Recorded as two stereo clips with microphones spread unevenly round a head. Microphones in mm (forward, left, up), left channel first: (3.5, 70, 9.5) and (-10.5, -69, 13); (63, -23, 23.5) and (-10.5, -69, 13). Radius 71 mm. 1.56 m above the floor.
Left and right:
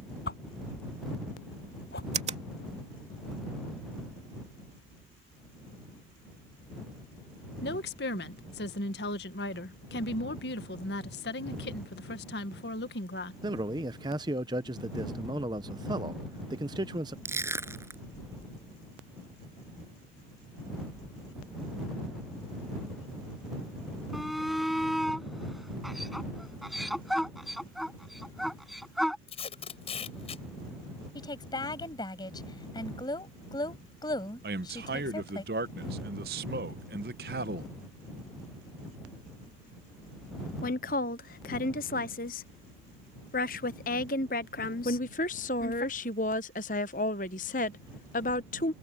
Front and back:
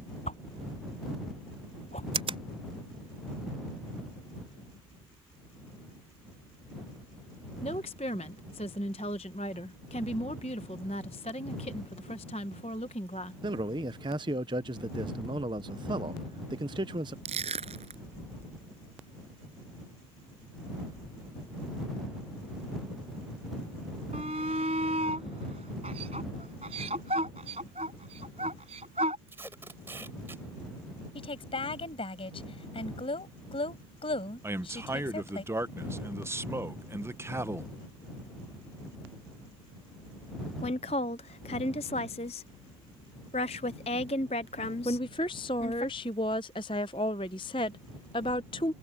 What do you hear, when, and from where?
0.3 s a whoosh: 65° left
2.1 s a finger snap: 140° right
7.6 s a woman speaking: 75° left
13.4 s a man speaking: 145° right
17.2 s crushing: 170° right
24.1 s a shout: 175° left
29.3 s tape being pulled: 135° left
31.1 s a woman speaking: 20° left
34.4 s a man speaking: 85° right
40.6 s a woman speaking: 55° left
44.9 s a woman speaking: 55° left